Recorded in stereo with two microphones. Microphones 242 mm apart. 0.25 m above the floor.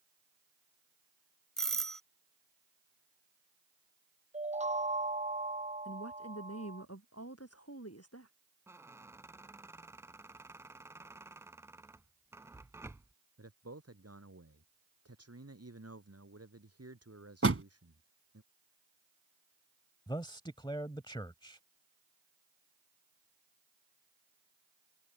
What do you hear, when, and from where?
1.6 s a doorbell: centre (ahead or behind)
4.3 s a chime: 30° right (ahead or behind)
5.8 s a woman speaking: 80° left
8.7 s a squeak: 10° right (ahead or behind)
13.4 s a man speaking: 80° right
17.4 s a door slam: 65° right (ahead or behind)
20.1 s a man speaking: 20° left (ahead or behind)